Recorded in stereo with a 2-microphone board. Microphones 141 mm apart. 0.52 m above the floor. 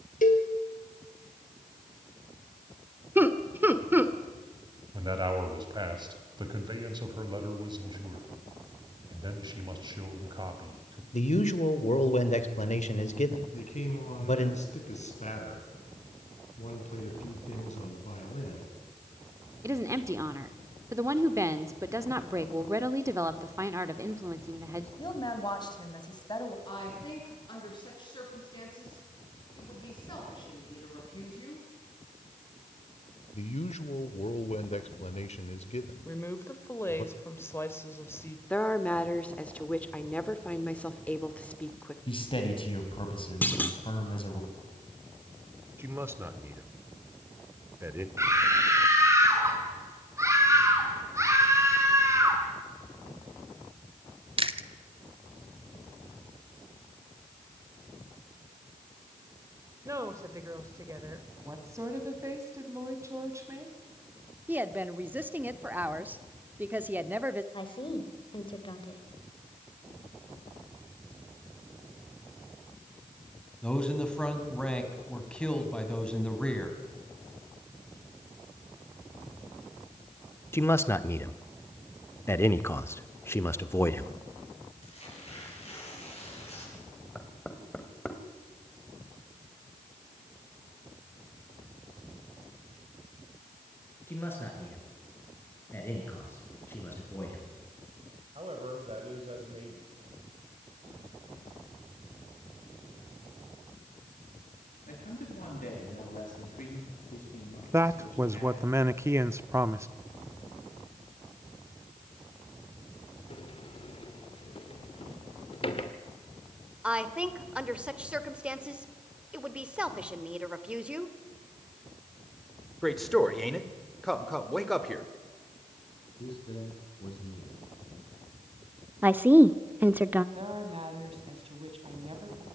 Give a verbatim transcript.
When that hour was past, the conveyance of her letter was ensured, and then she must show the copy. The usual whirlwind explanation is given. They came along but in stick as spatter. One played a few things on the violin. It is an empty honor, for the one who bends but does not break will readily develop the fine art of influencing the head. The old man watched him as he sped away. I think, under such circumstances, it would be selfish of me to refuse you. The usual whirlwind explanation is given. Remove the fillets from slices of sea. There are matters as to which I never find myself able to speak quickly. Be steady to your purposes, and firm as a rope. You must not need him. That it. No, said the girls together. What sort of a face did Lloyd George make? He had been resisting it for hours, because he had never visited. I see, answered Dante. Those in the front rank were killed by those in the rear. She must not meet him. At any cost, she must avoid him. She must not meet him. At any cost, she must avoid him. However, that is as may be. I counted one day no less than three hundred fifteen. That was what the Manichaeans promised. I think, under such circumstances, it would be selfish in me to refuse you. Great story, ain't it? Come, come, wake up here. This bed was needed. I see, answered Don. There are matters as to which I never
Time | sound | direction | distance
0.2 | a cowbell | 75° left (ahead or behind) | 2.5 m
3.1 | laughter | 15° right (ahead or behind) | 1.7 m
4.9 | a man speaking | 35° right (ahead or behind) | 3.5 m
11.1 | a man speaking | 60° left (ahead or behind) | 2.0 m
13.5 | a man speaking | 60° left (ahead or behind) | 4.5 m
19.6 | a woman speaking | 20° right (ahead or behind) | 1.3 m
25.0 | a woman speaking | 30° left (ahead or behind) | 3.5 m
26.6 | a woman speaking | 35° left (ahead or behind) | 8.5 m
33.3 | a man speaking | 55° left (ahead or behind) | 1.6 m
36.0 | a woman speaking | 20° left (ahead or behind) | 2 m
38.5 | a woman speaking | 10° left (ahead or behind) | 1.6 m
42.1 | a man speaking | 40° left (ahead or behind) | 4 m
43.4 | a clunk | 15° left (ahead or behind) | 1.9 m
45.8 | a man speaking | 15° right (ahead or behind) | 1.7 m
48.2 | a scream | 20° right (ahead or behind) | 5.5 m
54.4 | chewing | 40° right (ahead or behind) | 1.0 m
59.9 | a woman speaking | 25° right (ahead or behind) | 2.5 m
61.4 | a woman speaking | 20° right (ahead or behind) | 4 m
64.5 | a woman speaking | 15° right (ahead or behind) | 1.0 m
67.5 | a woman speaking | 35° left (ahead or behind) | 3 m
73.6 | a man speaking | 5° left (ahead or behind) | 3.5 m
80.5 | a man speaking | 20° left (ahead or behind) | 1.0 m
84.8 | tearing paper | 45° left (ahead or behind) | 8.5 m
87.2 | knocking | 5° left (ahead or behind) | 2.5 m
94.1 | a man speaking | 15° left (ahead or behind) | 7 m
98.3 | a man speaking | 45° right (ahead or behind) | 3 m
104.9 | a man speaking | 75° left (ahead or behind) | 9.5 m
107.7 | a man speaking | 20° right (ahead or behind) | 0.7 m
113.3 | a sliding door | 45° left (ahead or behind) | 1.6 m
116.8 | a woman speaking | 10° right (ahead or behind) | 1.7 m
122.8 | a man speaking | centre (ahead or behind) | 2 m
126.2 | a man speaking | 40° left (ahead or behind) | 4.5 m
129.0 | a woman speaking | 15° right (ahead or behind) | 0.9 m
130.3 | a woman speaking | 45° right (ahead or behind) | 3.5 m